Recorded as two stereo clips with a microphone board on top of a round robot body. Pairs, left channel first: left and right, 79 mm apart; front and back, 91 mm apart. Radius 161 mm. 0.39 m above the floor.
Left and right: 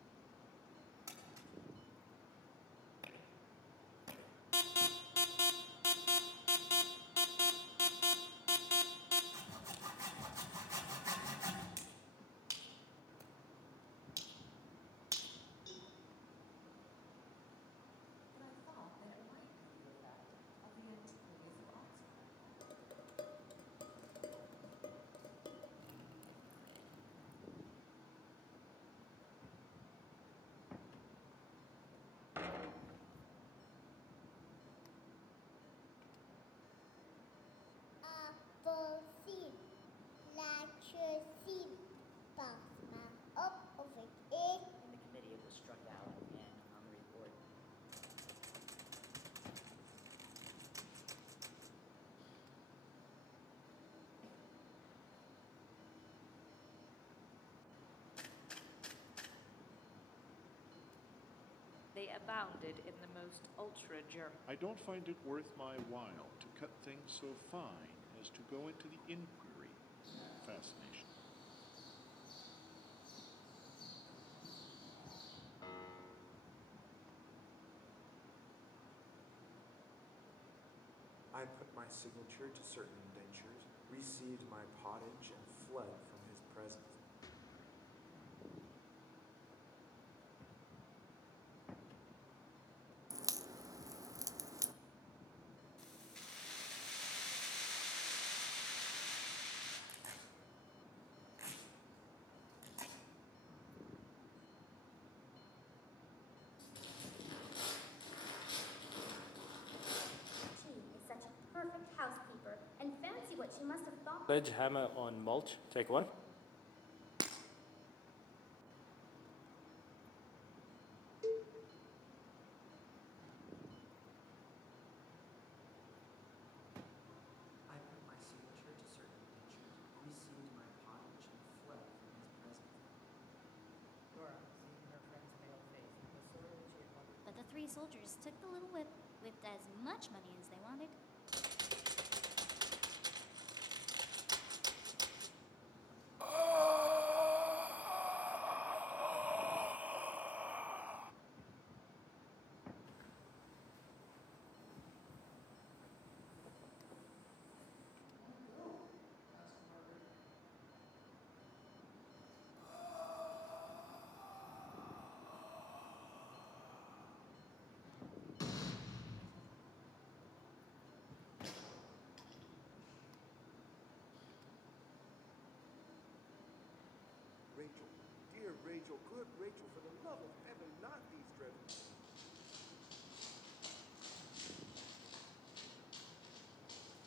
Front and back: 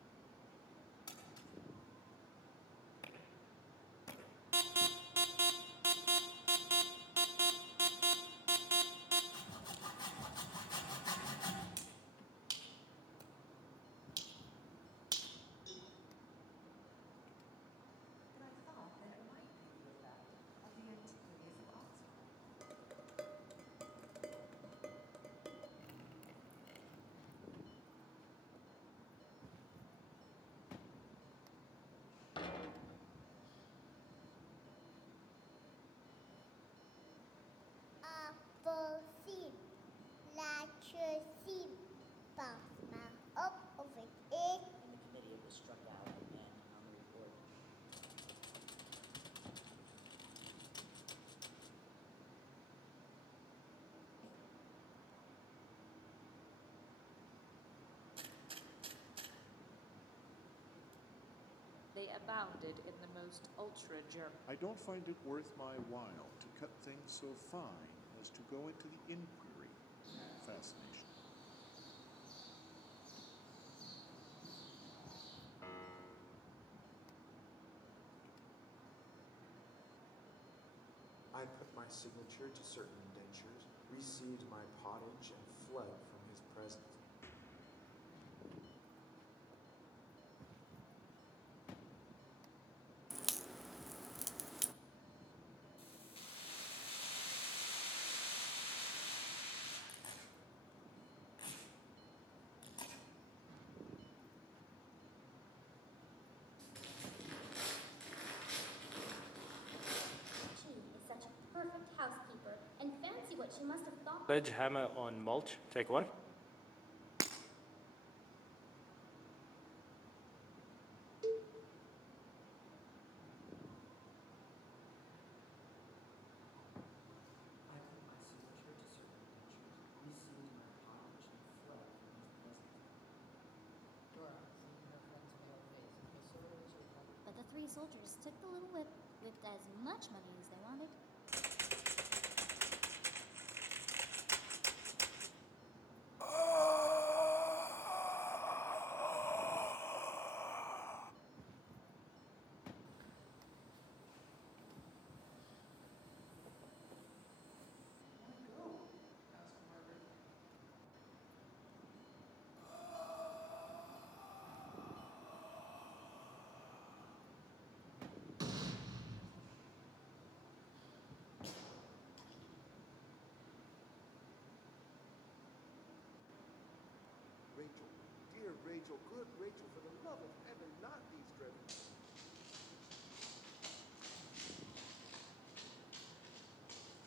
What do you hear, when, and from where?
1.1 s crumpling: 40° right, 5.5 m
3.0 s a clap: 50° right, 4 m
4.5 s an alarm: 130° left, 2.5 m
9.3 s sawing: 40° right, 4.5 m
11.8 s a finger snap: 140° right, 3 m
15.7 s a cowbell: 55° left, 8 m
18.3 s a woman speaking: 55° left, 4.5 m
22.6 s dishes clattering: 100° left, 1.9 m
25.8 s dripping: 75° right, 3.5 m
32.4 s dishes clattering: 30° right, 2.5 m
38.0 s singing: 90° left, 0.9 m
44.8 s a man speaking: 160° left, 3 m
47.9 s typing on a keyboard: 40° right, 0.8 m
54.2 s a snare drum: 15° left, 9.5 m
58.2 s a gunshot: 170° left, 2 m
61.9 s a woman speaking: 155° left, 1.4 m
64.5 s a man speaking: 25° right, 1.1 m
70.0 s a bird: 80° left, 9 m
75.6 s a piano: 60° left, 2 m
81.3 s a man speaking: 35° right, 2 m
87.2 s an explosion: 60° left, 0.7 m
93.1 s a crack: 90° right, 0.7 m
95.8 s keys jangling: 5° left, 7.5 m
99.9 s tearing paper: 40° right, 6.5 m
106.6 s tearing paper: 85° left, 9.5 m
110.6 s a woman speaking: 150° left, 3.5 m
114.3 s hammering: 85° left, 0.6 m
117.2 s breaking glass: 125° right, 0.6 m
121.2 s a cowbell: 135° right, 1.7 m
127.7 s a man speaking: straight ahead, 5.5 m
134.2 s a man speaking: 30° right, 3.5 m
137.2 s a woman speaking: 175° left, 1.5 m
141.3 s typing on a keyboard: 120° right, 1.1 m
146.2 s breathing: 35° right, 0.8 m
152.8 s footsteps: 140° left, 5.5 m; by 158.0 s 160° left, 2 m
158.1 s a woman speaking: 85° left, 5 m
162.6 s breathing: 50° left, 8.5 m
168.4 s an explosion: 135° left, 2.5 m
171.4 s a gunshot: 5° right, 6 m
177.5 s a man speaking: 40° right, 1.9 m
181.7 s running footsteps: 90° left, 7 m; by 187.1 s 65° left, 7.5 m